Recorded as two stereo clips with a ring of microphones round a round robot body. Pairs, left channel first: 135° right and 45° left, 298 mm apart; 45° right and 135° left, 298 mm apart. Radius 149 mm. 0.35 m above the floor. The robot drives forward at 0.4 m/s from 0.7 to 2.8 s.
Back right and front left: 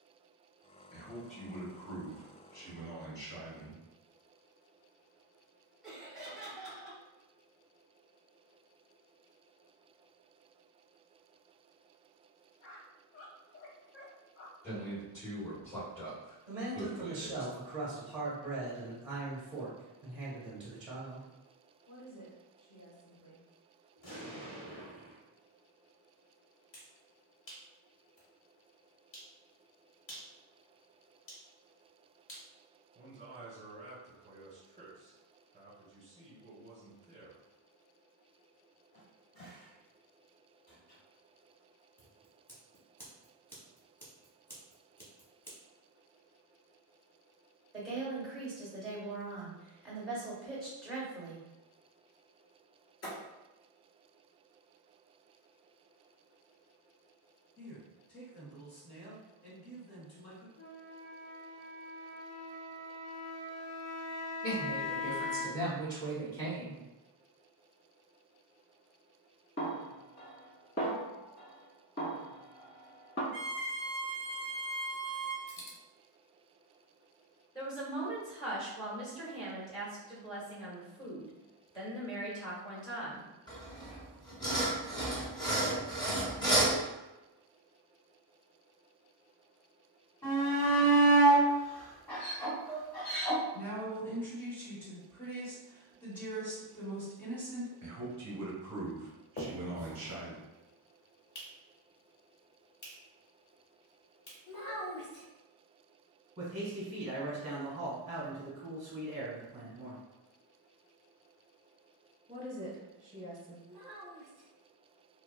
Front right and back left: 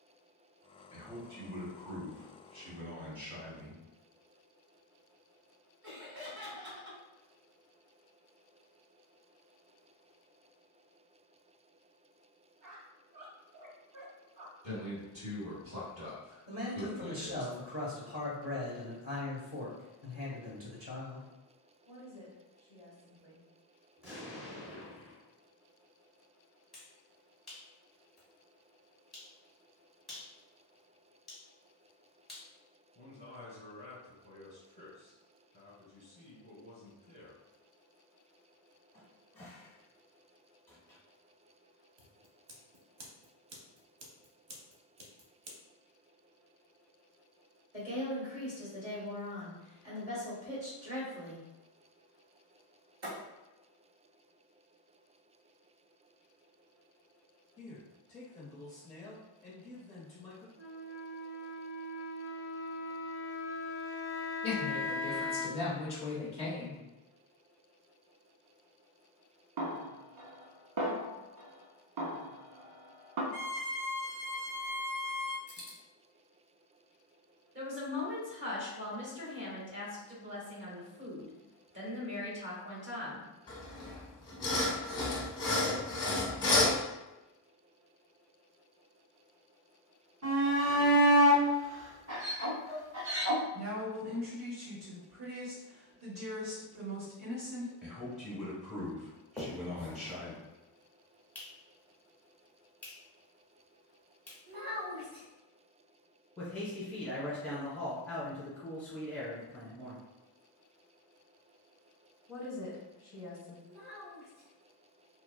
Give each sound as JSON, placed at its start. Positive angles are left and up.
{"t": 0.9, "sound": "a man speaking", "azimuth_deg": 170, "distance_m": 1.0}
{"t": 5.8, "sound": "laughter", "azimuth_deg": 135, "distance_m": 1.4}
{"t": 12.6, "sound": "a squeak", "azimuth_deg": 175, "distance_m": 0.6}
{"t": 14.6, "sound": "a man speaking", "azimuth_deg": 155, "distance_m": 1.9}
{"t": 16.5, "sound": "a man speaking", "azimuth_deg": 130, "distance_m": 1.1}
{"t": 21.9, "sound": "a woman speaking", "azimuth_deg": -165, "distance_m": 1.4}
{"t": 23.9, "sound": "an explosion", "azimuth_deg": -140, "distance_m": 1.2}
{"t": 26.7, "sound": "a finger snap", "azimuth_deg": -135, "distance_m": 0.9}
{"t": 33.0, "sound": "a man speaking", "azimuth_deg": 90, "distance_m": 1.2}
{"t": 38.9, "sound": "a cupboard door", "azimuth_deg": -120, "distance_m": 0.8}
{"t": 42.0, "sound": "scissors", "azimuth_deg": 140, "distance_m": 0.6}
{"t": 47.7, "sound": "a woman speaking", "azimuth_deg": 135, "distance_m": 1.1}
{"t": 53.0, "sound": "a thud", "azimuth_deg": 180, "distance_m": 0.9}
{"t": 57.6, "sound": "a man speaking", "azimuth_deg": -100, "distance_m": 1.0}
{"t": 60.6, "sound": "a flute", "azimuth_deg": 160, "distance_m": 1.3}
{"t": 64.4, "sound": "a woman speaking", "azimuth_deg": -80, "distance_m": 0.9}
{"t": 69.6, "sound": "a snare drum", "azimuth_deg": 165, "distance_m": 0.6}
{"t": 73.3, "sound": "a violin", "azimuth_deg": 130, "distance_m": 1.0}
{"t": 75.5, "sound": "a dropped coin", "azimuth_deg": -125, "distance_m": 1.0}
{"t": 77.5, "sound": "a woman speaking", "azimuth_deg": 155, "distance_m": 1.0}
{"t": 83.5, "sound": "sawing", "azimuth_deg": -90, "distance_m": 0.6}
{"t": 90.2, "sound": "a shout", "azimuth_deg": 165, "distance_m": 1.5}
{"t": 93.5, "sound": "a woman speaking", "azimuth_deg": 140, "distance_m": 1.9}
{"t": 97.8, "sound": "a man speaking", "azimuth_deg": 40, "distance_m": 0.9}
{"t": 99.4, "sound": "a finger snap", "azimuth_deg": -125, "distance_m": 0.6}
{"t": 104.5, "sound": "a child speaking", "azimuth_deg": 150, "distance_m": 1.6}
{"t": 106.4, "sound": "a man speaking", "azimuth_deg": 30, "distance_m": 1.0}
{"t": 112.3, "sound": "a woman speaking", "azimuth_deg": 60, "distance_m": 1.0}
{"t": 113.7, "sound": "a child speaking", "azimuth_deg": 95, "distance_m": 1.2}